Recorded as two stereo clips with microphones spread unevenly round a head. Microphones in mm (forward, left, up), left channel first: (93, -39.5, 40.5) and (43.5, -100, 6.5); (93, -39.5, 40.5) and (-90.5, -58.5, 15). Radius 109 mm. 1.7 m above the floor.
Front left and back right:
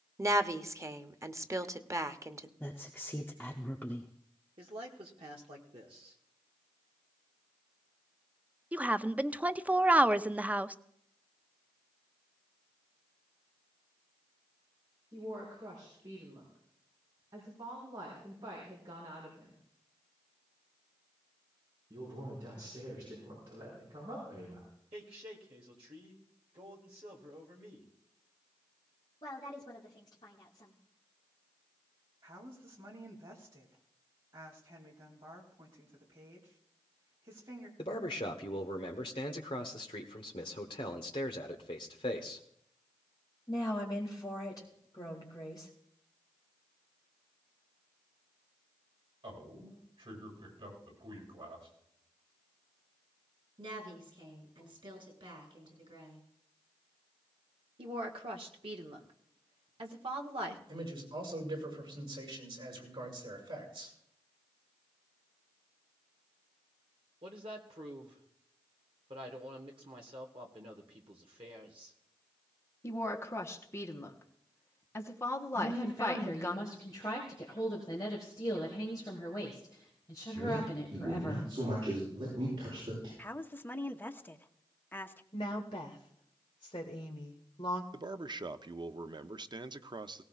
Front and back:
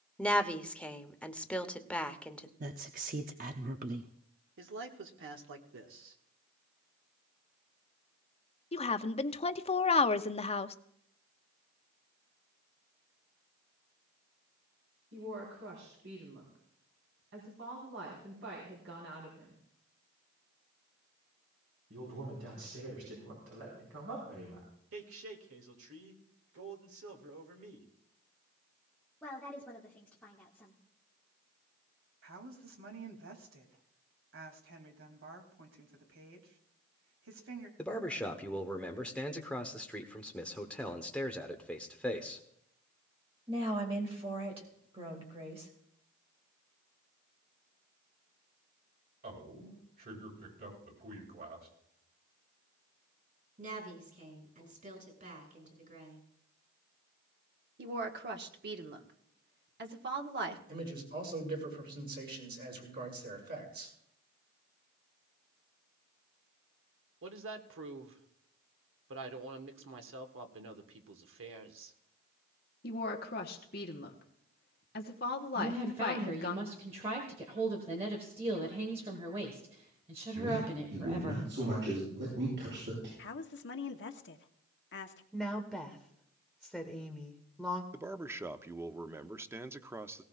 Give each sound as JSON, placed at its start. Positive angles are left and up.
{"t": 0.2, "sound": "a woman speaking", "azimuth_deg": -80, "distance_m": 1.0}
{"t": 2.6, "sound": "a woman speaking", "azimuth_deg": 130, "distance_m": 0.5}
{"t": 4.6, "sound": "a man speaking", "azimuth_deg": -160, "distance_m": 1.6}
{"t": 8.7, "sound": "a woman speaking", "azimuth_deg": -45, "distance_m": 0.7}
{"t": 15.1, "sound": "a woman speaking", "azimuth_deg": -165, "distance_m": 4.0}
{"t": 21.9, "sound": "a man speaking", "azimuth_deg": -170, "distance_m": 4.5}
{"t": 24.9, "sound": "a man speaking", "azimuth_deg": -175, "distance_m": 2.5}
{"t": 29.2, "sound": "a woman speaking", "azimuth_deg": 85, "distance_m": 1.4}
{"t": 32.2, "sound": "a woman speaking", "azimuth_deg": -170, "distance_m": 3.0}
{"t": 37.8, "sound": "a man speaking", "azimuth_deg": 90, "distance_m": 1.0}
{"t": 43.5, "sound": "a woman speaking", "azimuth_deg": 120, "distance_m": 2.0}
{"t": 49.2, "sound": "a man speaking", "azimuth_deg": -140, "distance_m": 7.5}
{"t": 53.6, "sound": "a woman speaking", "azimuth_deg": -130, "distance_m": 7.0}
{"t": 57.8, "sound": "a woman speaking", "azimuth_deg": -145, "distance_m": 1.5}
{"t": 60.7, "sound": "a man speaking", "azimuth_deg": -145, "distance_m": 6.0}
{"t": 67.2, "sound": "a woman speaking", "azimuth_deg": -165, "distance_m": 1.4}
{"t": 72.8, "sound": "a woman speaking", "azimuth_deg": 30, "distance_m": 1.0}
{"t": 75.5, "sound": "a woman speaking", "azimuth_deg": 120, "distance_m": 1.5}
{"t": 80.3, "sound": "a man speaking", "azimuth_deg": -160, "distance_m": 10.0}
{"t": 83.2, "sound": "a woman speaking", "azimuth_deg": 0, "distance_m": 1.0}
{"t": 85.3, "sound": "a woman speaking", "azimuth_deg": 95, "distance_m": 1.3}
{"t": 87.9, "sound": "a man speaking", "azimuth_deg": -95, "distance_m": 0.8}